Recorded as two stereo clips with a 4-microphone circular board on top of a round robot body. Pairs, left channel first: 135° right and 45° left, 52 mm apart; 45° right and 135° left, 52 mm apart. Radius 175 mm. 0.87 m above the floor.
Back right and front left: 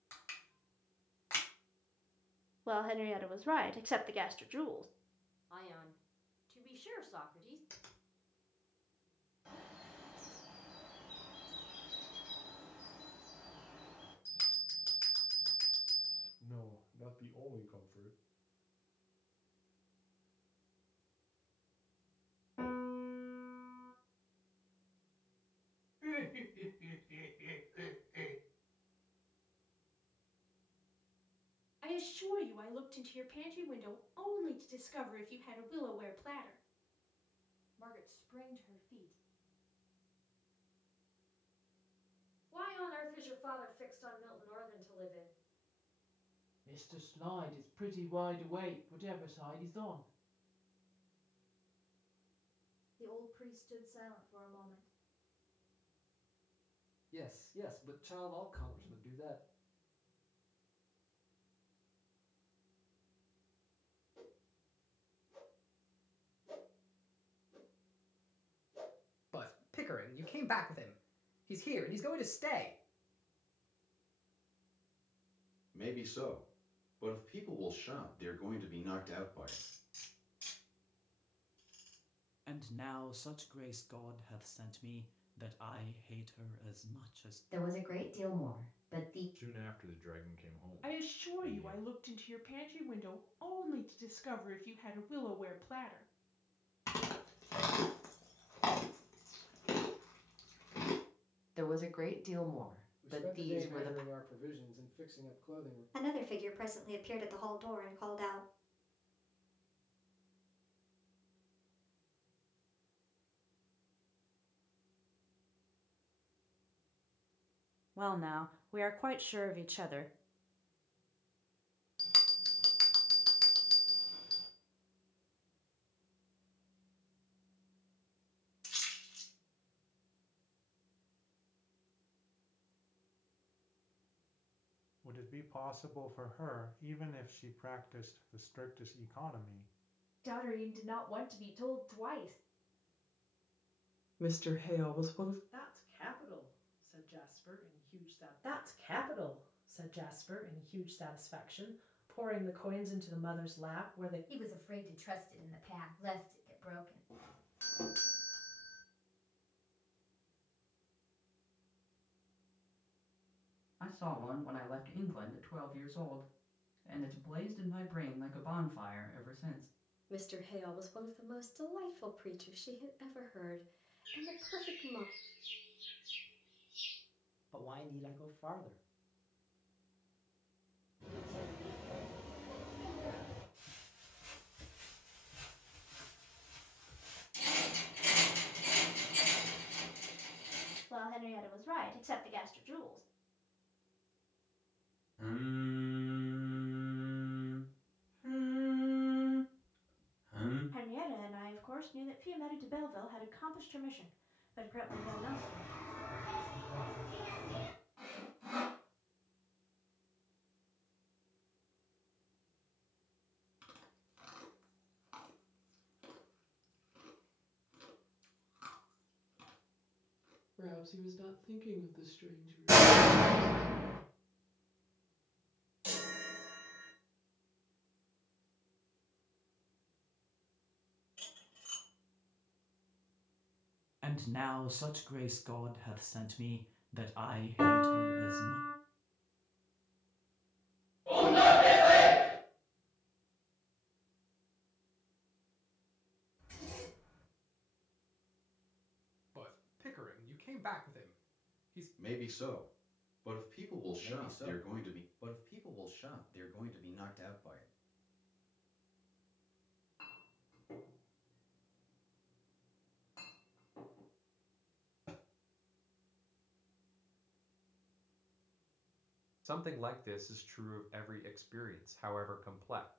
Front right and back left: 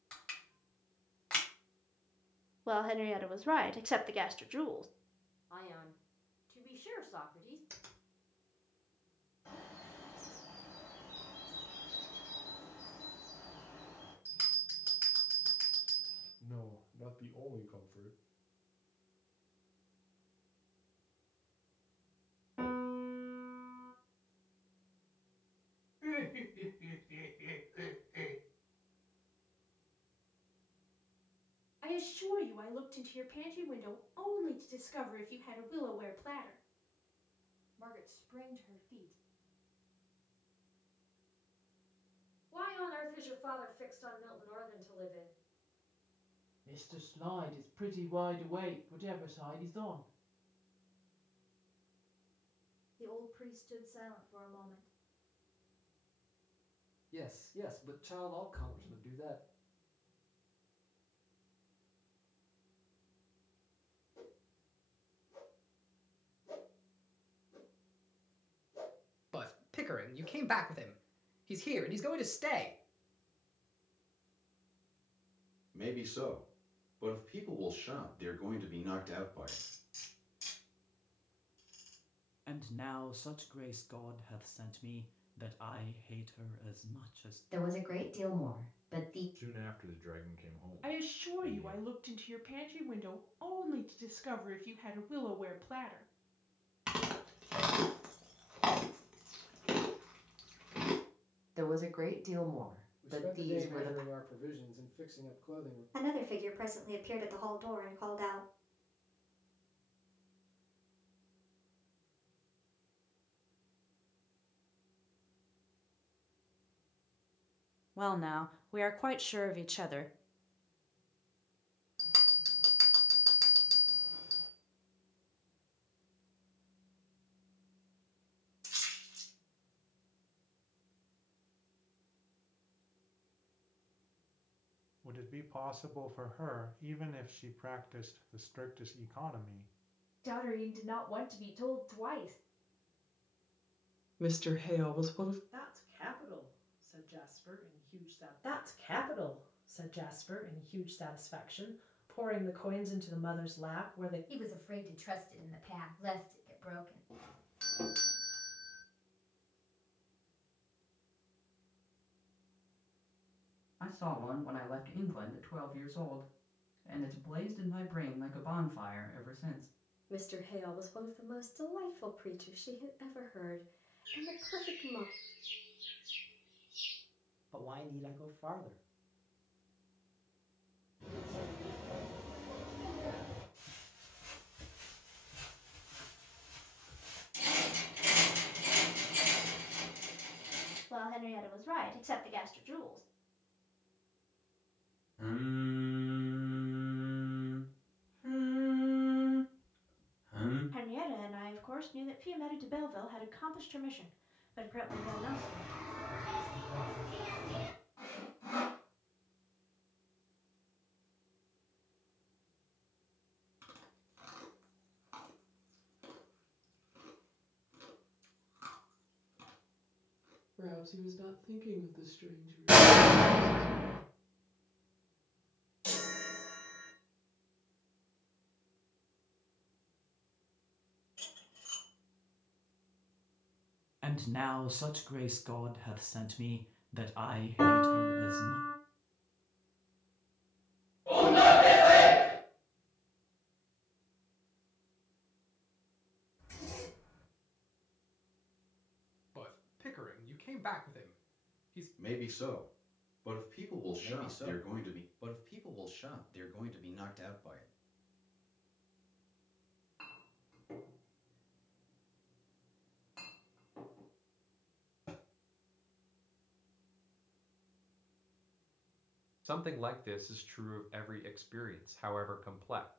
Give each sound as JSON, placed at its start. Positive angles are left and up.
{"t": 0.1, "sound": "crushing", "azimuth_deg": -110, "distance_m": 1.4}
{"t": 2.7, "sound": "a woman speaking", "azimuth_deg": 80, "distance_m": 0.6}
{"t": 5.5, "sound": "a man speaking", "azimuth_deg": -45, "distance_m": 1.0}
{"t": 7.7, "sound": "a finger snap", "azimuth_deg": 175, "distance_m": 0.8}
{"t": 9.4, "sound": "a bird", "azimuth_deg": -35, "distance_m": 1.6}
{"t": 14.2, "sound": "a bell", "azimuth_deg": 180, "distance_m": 1.5}
{"t": 16.4, "sound": "a man speaking", "azimuth_deg": -95, "distance_m": 0.9}
{"t": 22.6, "sound": "a piano", "azimuth_deg": -155, "distance_m": 0.8}
{"t": 26.0, "sound": "laughter", "azimuth_deg": -75, "distance_m": 1.8}
{"t": 31.8, "sound": "a woman speaking", "azimuth_deg": -50, "distance_m": 1.6}
{"t": 37.8, "sound": "a woman speaking", "azimuth_deg": 175, "distance_m": 1.3}
{"t": 42.5, "sound": "a woman speaking", "azimuth_deg": -75, "distance_m": 1.6}
{"t": 46.7, "sound": "a woman speaking", "azimuth_deg": 95, "distance_m": 0.6}
{"t": 53.0, "sound": "a woman speaking", "azimuth_deg": -115, "distance_m": 1.1}
{"t": 57.1, "sound": "a man speaking", "azimuth_deg": -90, "distance_m": 1.6}
{"t": 58.5, "sound": "a splash", "azimuth_deg": -115, "distance_m": 0.8}
{"t": 64.2, "sound": "a whoosh", "azimuth_deg": -50, "distance_m": 1.0}
{"t": 69.3, "sound": "a man speaking", "azimuth_deg": -140, "distance_m": 0.8}
{"t": 75.7, "sound": "a man speaking", "azimuth_deg": -175, "distance_m": 1.5}
{"t": 79.5, "sound": "cutlery clinking", "azimuth_deg": -75, "distance_m": 1.9}
{"t": 82.5, "sound": "a woman speaking", "azimuth_deg": -50, "distance_m": 0.6}
{"t": 87.5, "sound": "a woman speaking", "azimuth_deg": -115, "distance_m": 1.2}
{"t": 89.3, "sound": "a man speaking", "azimuth_deg": 115, "distance_m": 0.6}
{"t": 90.8, "sound": "a woman speaking", "azimuth_deg": -175, "distance_m": 0.8}
{"t": 96.9, "sound": "chewing", "azimuth_deg": -150, "distance_m": 0.6}
{"t": 101.6, "sound": "a woman speaking", "azimuth_deg": 150, "distance_m": 0.7}
{"t": 103.0, "sound": "a man speaking", "azimuth_deg": -70, "distance_m": 1.2}
{"t": 105.9, "sound": "a woman speaking", "azimuth_deg": 140, "distance_m": 1.1}
{"t": 118.0, "sound": "a woman speaking", "azimuth_deg": 35, "distance_m": 0.5}
{"t": 122.0, "sound": "a bell", "azimuth_deg": 145, "distance_m": 0.6}
{"t": 128.6, "sound": "a splash", "azimuth_deg": 140, "distance_m": 0.9}
{"t": 135.0, "sound": "a man speaking", "azimuth_deg": -165, "distance_m": 0.6}
{"t": 140.2, "sound": "a woman speaking", "azimuth_deg": -70, "distance_m": 1.2}
{"t": 144.2, "sound": "a woman speaking", "azimuth_deg": -120, "distance_m": 0.7}
{"t": 145.5, "sound": "a woman speaking", "azimuth_deg": 170, "distance_m": 1.1}
{"t": 148.4, "sound": "a woman speaking", "azimuth_deg": 0, "distance_m": 0.9}
{"t": 154.3, "sound": "a woman speaking", "azimuth_deg": -100, "distance_m": 1.5}
{"t": 157.1, "sound": "a doorbell", "azimuth_deg": -105, "distance_m": 0.9}
{"t": 163.8, "sound": "a man speaking", "azimuth_deg": -75, "distance_m": 1.9}
{"t": 170.1, "sound": "a woman speaking", "azimuth_deg": -45, "distance_m": 0.9}
{"t": 174.1, "sound": "a bird", "azimuth_deg": 150, "distance_m": 1.0}
{"t": 177.5, "sound": "a man speaking", "azimuth_deg": 175, "distance_m": 0.8}
{"t": 181.0, "sound": "footsteps", "azimuth_deg": 15, "distance_m": 1.0}
{"t": 183.5, "sound": "footsteps", "azimuth_deg": -20, "distance_m": 1.5}
{"t": 187.3, "sound": "a rattle", "azimuth_deg": 175, "distance_m": 1.6}
{"t": 190.9, "sound": "a woman speaking", "azimuth_deg": -95, "distance_m": 1.4}
{"t": 195.2, "sound": "singing", "azimuth_deg": -85, "distance_m": 1.4}
{"t": 200.7, "sound": "a woman speaking", "azimuth_deg": -110, "distance_m": 1.2}
{"t": 204.9, "sound": "a bell", "azimuth_deg": -145, "distance_m": 1.2}
{"t": 208.0, "sound": "sawing", "azimuth_deg": -50, "distance_m": 1.5}
{"t": 213.6, "sound": "chewing", "azimuth_deg": 105, "distance_m": 1.0}
{"t": 220.6, "sound": "a woman speaking", "azimuth_deg": 130, "distance_m": 0.9}
{"t": 222.7, "sound": "a door slam", "azimuth_deg": 70, "distance_m": 0.5}
{"t": 225.8, "sound": "a chime", "azimuth_deg": 0, "distance_m": 1.0}
{"t": 231.2, "sound": "cutlery clinking", "azimuth_deg": -75, "distance_m": 1.7}
{"t": 234.0, "sound": "a woman speaking", "azimuth_deg": 85, "distance_m": 0.9}
{"t": 237.6, "sound": "a piano", "azimuth_deg": -20, "distance_m": 1.3}
{"t": 241.1, "sound": "a shout", "azimuth_deg": -75, "distance_m": 1.9}
{"t": 246.4, "sound": "a zipper", "azimuth_deg": -70, "distance_m": 1.8}
{"t": 249.3, "sound": "a man speaking", "azimuth_deg": 10, "distance_m": 0.8}
{"t": 252.0, "sound": "a man speaking", "azimuth_deg": -65, "distance_m": 1.3}
{"t": 254.0, "sound": "a man speaking", "azimuth_deg": -125, "distance_m": 0.9}
{"t": 260.0, "sound": "a clink", "azimuth_deg": -130, "distance_m": 0.9}
{"t": 265.1, "sound": "a thud", "azimuth_deg": -5, "distance_m": 0.7}
{"t": 269.4, "sound": "a man speaking", "azimuth_deg": 80, "distance_m": 0.5}